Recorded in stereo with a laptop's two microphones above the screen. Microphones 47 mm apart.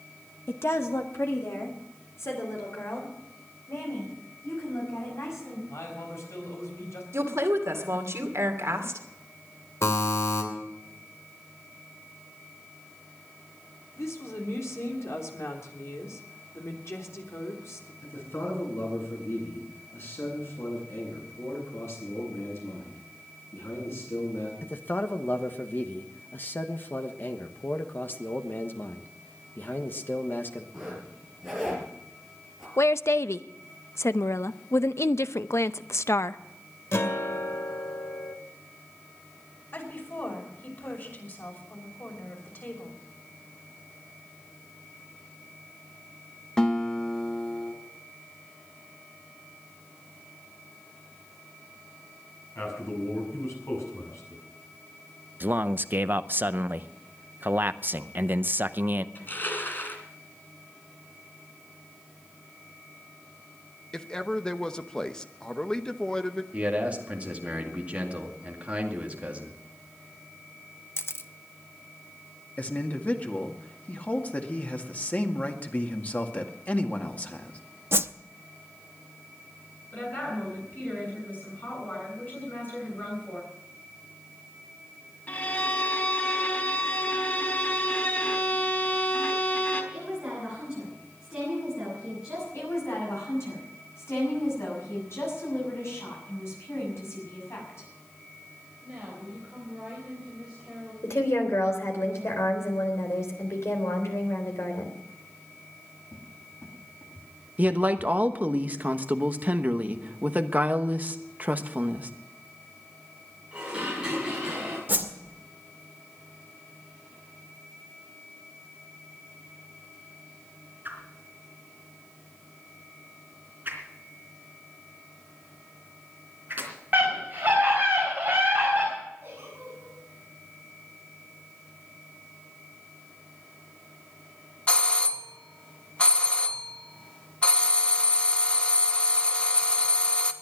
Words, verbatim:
"It does look pretty there," said the little girl. "Mammy, you can look at it nicely." "My father still owes me just..." "You'll play with us, won't you?" Eric asked. This was a new scene to us mountaineers, the majestic oaks. At the thought of a lover for Evie, a sudden flood of anger poured across the old man's mind. Behind the still mountain... At the thought of a lover for Vivi, a sudden flood of anger poured across the old man's mind. Behind the still mask of... "Where's Davy?" said Marilla, with an indifferent glance at the star. As before, he perched himself on the corner of the table. After the war, he was postmaster. His lungs gave up suddenly, collapsing and then sucking in. If ever there was a place utterly devoid of it... He had asked Princess Mary to be gentle and kind to his cousin. As an individual, he holds that he has the same right to be himself that anyone else has. But at that moment, Peter entered with some hot water, which his master had rung for. It was that of a hunter, standing as though he had just... It was that of a hunter, standing as though he had just delivered a shot and was peering to see the effect. "Now, will you come right into this terrible..." The two young girls had linked their arms in one another's and began wandering around the garden. He had liked all police constables tenderly, with a guileless trustfulness.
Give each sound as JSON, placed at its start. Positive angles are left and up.
{"t": 0.5, "sound": "a woman speaking", "side_deg": 55, "distance_m": 1.1}
{"t": 5.7, "sound": "a man speaking", "side_deg": 85, "distance_m": 4.5}
{"t": 7.1, "sound": "a woman speaking", "side_deg": -75, "distance_m": 2.5}
{"t": 9.8, "sound": "a buzzer", "side_deg": 85, "distance_m": 3.0}
{"t": 14.0, "sound": "a woman speaking", "side_deg": 80, "distance_m": 3.5}
{"t": 18.0, "sound": "a man speaking", "side_deg": 65, "distance_m": 9.0}
{"t": 24.6, "sound": "a man speaking", "side_deg": 45, "distance_m": 1.3}
{"t": 30.7, "sound": "a zipper", "side_deg": 0, "distance_m": 4.5}
{"t": 32.8, "sound": "a woman speaking", "side_deg": 75, "distance_m": 0.6}
{"t": 36.9, "sound": "a guitar", "side_deg": 65, "distance_m": 1.8}
{"t": 39.7, "sound": "a woman speaking", "side_deg": 50, "distance_m": 6.0}
{"t": 46.6, "sound": "a guitar", "side_deg": 15, "distance_m": 1.2}
{"t": 52.5, "sound": "a man speaking", "side_deg": 85, "distance_m": 7.0}
{"t": 55.4, "sound": "a man speaking", "side_deg": -45, "distance_m": 0.6}
{"t": 59.1, "sound": "crushing", "side_deg": 45, "distance_m": 2.0}
{"t": 63.9, "sound": "a man speaking", "side_deg": 15, "distance_m": 0.8}
{"t": 66.5, "sound": "a man speaking", "side_deg": -30, "distance_m": 2.0}
{"t": 71.0, "sound": "a camera shutter", "side_deg": 60, "distance_m": 0.8}
{"t": 72.6, "sound": "a man speaking", "side_deg": 35, "distance_m": 2.0}
{"t": 77.9, "sound": "a whoosh", "side_deg": -60, "distance_m": 0.7}
{"t": 79.9, "sound": "a woman speaking", "side_deg": 40, "distance_m": 8.5}
{"t": 85.3, "sound": "a violin", "side_deg": 45, "distance_m": 3.5}
{"t": 89.9, "sound": "a woman speaking", "side_deg": -20, "distance_m": 9.0}
{"t": 92.5, "sound": "a woman speaking", "side_deg": 70, "distance_m": 7.0}
{"t": 98.8, "sound": "a woman speaking", "side_deg": -20, "distance_m": 4.0}
{"t": 101.0, "sound": "a woman speaking", "side_deg": 75, "distance_m": 3.5}
{"t": 106.1, "sound": "a cupboard door", "side_deg": 70, "distance_m": 2.0}
{"t": 107.6, "sound": "a man speaking", "side_deg": -35, "distance_m": 1.0}
{"t": 113.5, "sound": "dishes clattering", "side_deg": -20, "distance_m": 6.0}
{"t": 114.9, "sound": "a whoosh", "side_deg": -40, "distance_m": 1.8}
{"t": 120.8, "sound": "a whoosh", "side_deg": -45, "distance_m": 3.5}
{"t": 126.9, "sound": "a scream", "side_deg": -40, "distance_m": 4.5}
{"t": 129.2, "sound": "a giggle", "side_deg": -40, "distance_m": 7.0}
{"t": 134.7, "sound": "a doorbell", "side_deg": 25, "distance_m": 1.1}